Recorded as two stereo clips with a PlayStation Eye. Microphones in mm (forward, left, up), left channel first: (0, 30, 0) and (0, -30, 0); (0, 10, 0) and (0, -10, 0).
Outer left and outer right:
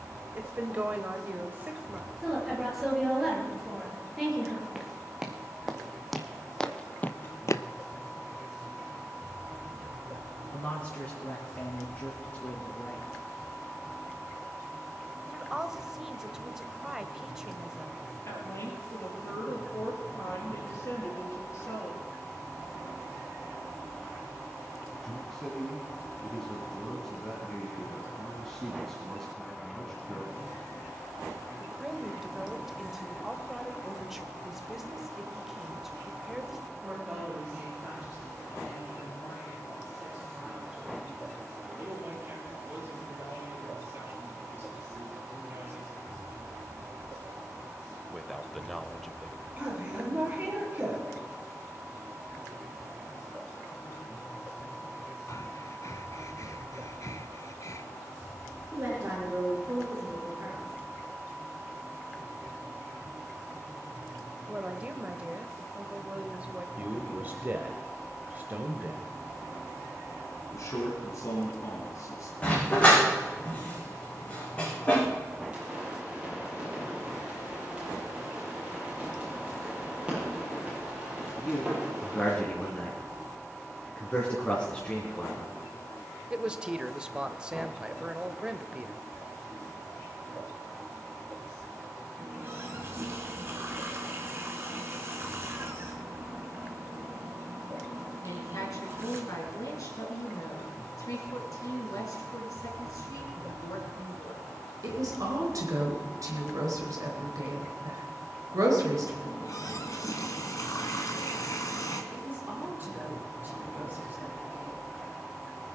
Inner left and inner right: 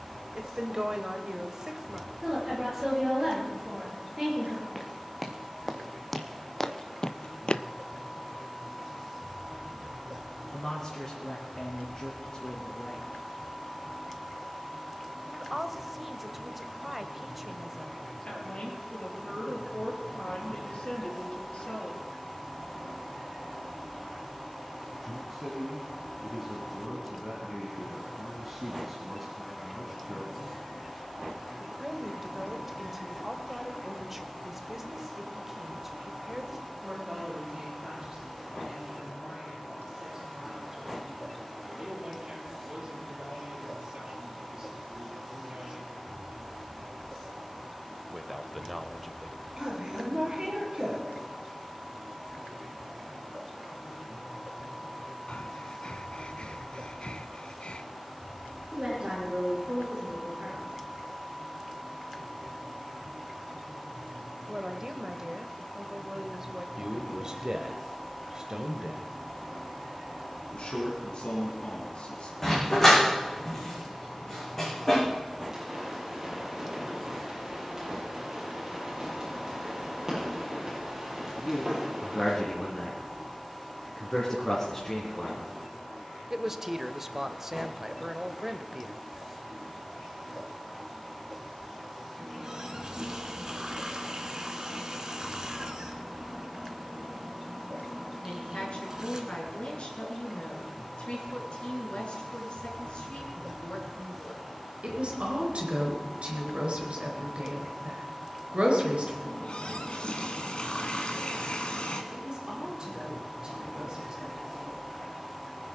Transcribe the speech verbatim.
It's been going on nearly six months. Philip, I brought Sylvia a letter from Florida. Thank you, honey. The monstrous black family drifted toward the right. It also seems that you would decry patriotism. At length, for the third or fourth time, it descended into the cellar. Duke, said he, it is that words of that nature that few students must handle much carefully. The prelude developed into the operatic overture, whose business it became to prepare the poor fellow regained consciousness and in the morning about six miles to the little Lincoln was in the volume of section without the knowledge of the I've had my hair cut. He went down the road towards his little apartment. Well, I do, my dear. Uncle William's wife Hewitt was dead, stone dead. A short and solemn pause succeeded. Hewitt took a guard duty one night. Conversed across the stream for a while. It was Teeter, the spotted sandpiper, an old friend of Peter. Manufactured here by Blanche W. Miller, three fourteen West forty-second Street, New York, New York. It was odd to go to your grocer's every day like that. Groceries. It was odd to go to your grocer's every day like that.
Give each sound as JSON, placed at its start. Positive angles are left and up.
{"t": 0.3, "sound": "a woman speaking", "side_deg": -30, "distance_m": 1.2}
{"t": 2.2, "sound": "a woman speaking", "side_deg": -5, "distance_m": 6.0}
{"t": 4.8, "sound": "footsteps", "side_deg": -10, "distance_m": 2.0}
{"t": 10.5, "sound": "a man speaking", "side_deg": 35, "distance_m": 3.5}
{"t": 15.3, "sound": "a woman speaking", "side_deg": -10, "distance_m": 1.2}
{"t": 18.2, "sound": "a woman speaking", "side_deg": 55, "distance_m": 5.5}
{"t": 25.0, "sound": "a man speaking", "side_deg": 5, "distance_m": 2.0}
{"t": 31.6, "sound": "a woman speaking", "side_deg": -5, "distance_m": 1.5}
{"t": 36.7, "sound": "a woman speaking", "side_deg": -10, "distance_m": 8.0}
{"t": 41.6, "sound": "a man speaking", "side_deg": -40, "distance_m": 6.0}
{"t": 48.1, "sound": "a man speaking", "side_deg": 5, "distance_m": 0.9}
{"t": 49.6, "sound": "a woman speaking", "side_deg": -25, "distance_m": 7.0}
{"t": 55.3, "sound": "breathing", "side_deg": 65, "distance_m": 0.6}
{"t": 58.7, "sound": "a woman speaking", "side_deg": -35, "distance_m": 5.0}
{"t": 64.5, "sound": "a woman speaking", "side_deg": -20, "distance_m": 1.1}
{"t": 66.8, "sound": "a man speaking", "side_deg": -30, "distance_m": 1.1}
{"t": 70.5, "sound": "a man speaking", "side_deg": 60, "distance_m": 3.0}
{"t": 72.4, "sound": "a dog barking", "side_deg": 20, "distance_m": 6.5}
{"t": 75.5, "sound": "a pop", "side_deg": -20, "distance_m": 9.0}
{"t": 81.4, "sound": "a man speaking", "side_deg": 25, "distance_m": 3.0}
{"t": 86.3, "sound": "a man speaking", "side_deg": -15, "distance_m": 0.8}
{"t": 92.2, "sound": "a running tap", "side_deg": -40, "distance_m": 2.0}
{"t": 98.2, "sound": "a woman speaking", "side_deg": 75, "distance_m": 4.5}
{"t": 104.8, "sound": "a woman speaking", "side_deg": -70, "distance_m": 4.0}
{"t": 109.2, "sound": "a running tap", "side_deg": 70, "distance_m": 1.9}
{"t": 112.1, "sound": "a woman speaking", "side_deg": -35, "distance_m": 8.0}